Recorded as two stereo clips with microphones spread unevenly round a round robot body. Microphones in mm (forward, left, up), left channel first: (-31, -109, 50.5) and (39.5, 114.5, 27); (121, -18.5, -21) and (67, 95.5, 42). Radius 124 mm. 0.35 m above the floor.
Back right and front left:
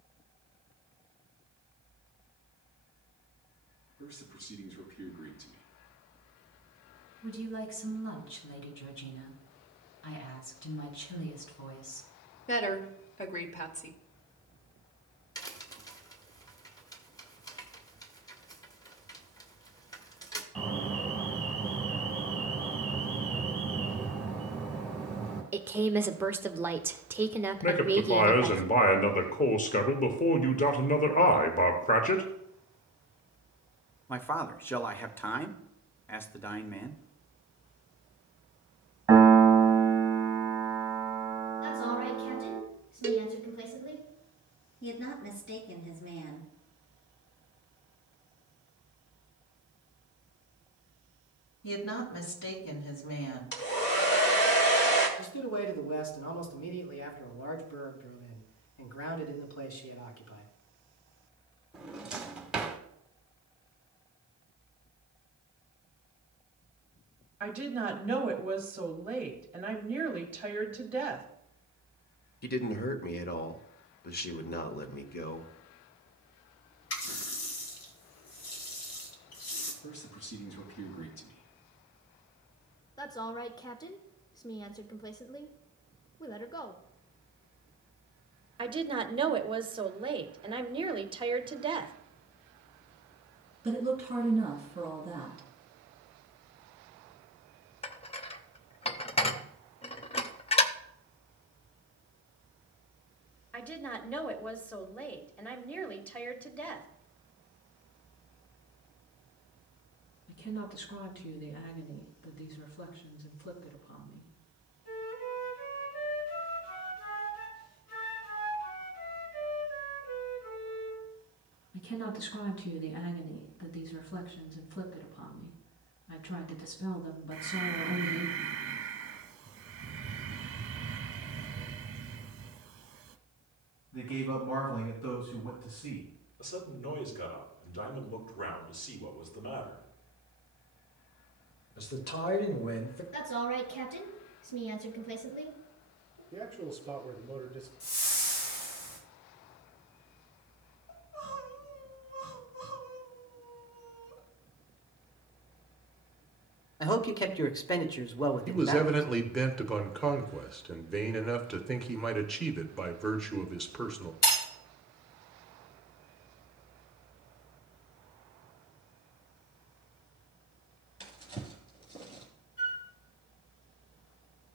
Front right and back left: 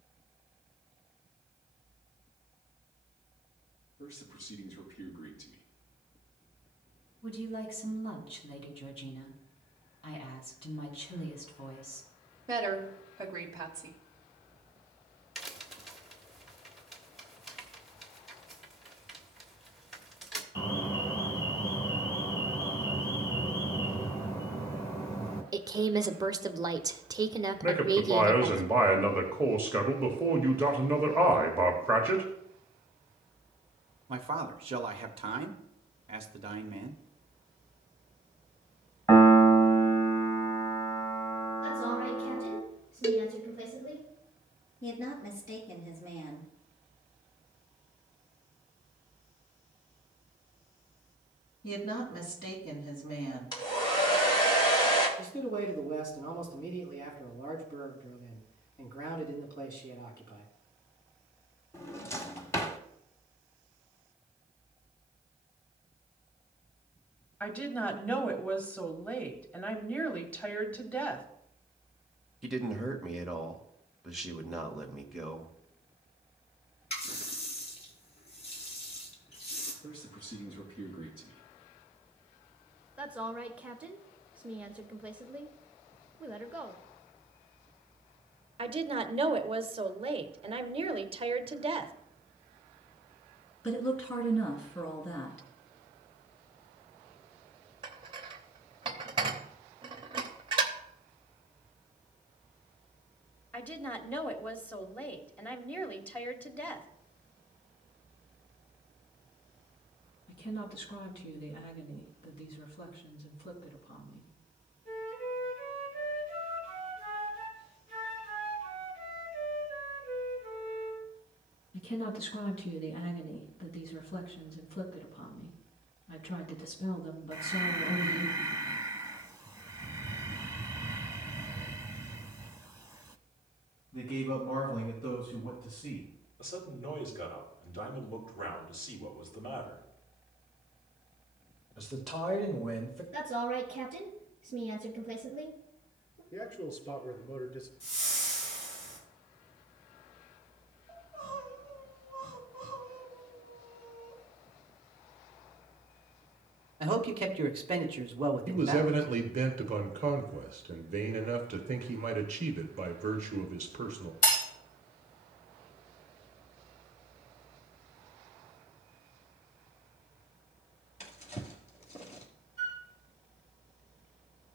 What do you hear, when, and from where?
4.0 s a man speaking: 60° right, 5 m
7.2 s a woman speaking: 75° right, 3.5 m
12.5 s a woman speaking: 150° right, 1.1 m
15.3 s a crack: 35° right, 1.3 m
20.6 s an alarm: 20° right, 2.5 m
25.5 s a woman speaking: 25° left, 0.9 m
27.6 s a man speaking: 130° right, 1.0 m
34.1 s a man speaking: 170° left, 0.8 m
39.1 s a piano: 5° right, 2 m
41.6 s a woman speaking: 105° right, 6.5 m
43.0 s a cowbell: 5° right, 1.4 m
44.8 s a woman speaking: 60° right, 5 m
51.6 s a woman speaking: 110° right, 3 m
53.5 s a hair dryer: 70° right, 2 m
55.2 s a man speaking: 115° right, 2.5 m
61.7 s a drawer: 10° right, 1.3 m
67.4 s a woman speaking: 5° right, 2.5 m
72.4 s a man speaking: 110° right, 0.9 m
76.9 s a running tap: 85° right, 2 m
79.8 s a man speaking: 110° right, 2.5 m
83.0 s a woman speaking: 50° right, 0.8 m
88.6 s a woman speaking: 60° left, 0.9 m
93.6 s a woman speaking: 5° right, 4 m
97.8 s dishes clattering: 170° right, 0.6 m
103.5 s a woman speaking: 20° right, 1.4 m
110.3 s a woman speaking: 65° right, 3 m
114.8 s a flute: 110° right, 5.5 m
121.7 s a woman speaking: 70° right, 2.5 m
127.3 s breathing: 40° left, 0.9 m
133.9 s a man speaking: 100° right, 3 m
136.4 s a man speaking: 50° right, 5 m
141.8 s a man speaking: 105° right, 1.2 m
143.1 s a woman speaking: 115° right, 6 m
146.3 s a man speaking: 5° right, 4 m
147.8 s a whoosh: 100° right, 3.5 m
150.9 s crying: 130° right, 2 m
156.8 s a man speaking: straight behind, 1.0 m
158.5 s a man speaking: 155° left, 1.0 m
164.2 s breaking glass: 55° right, 5 m
171.0 s a drawer: 35° right, 3 m
172.6 s a flute: 65° right, 5 m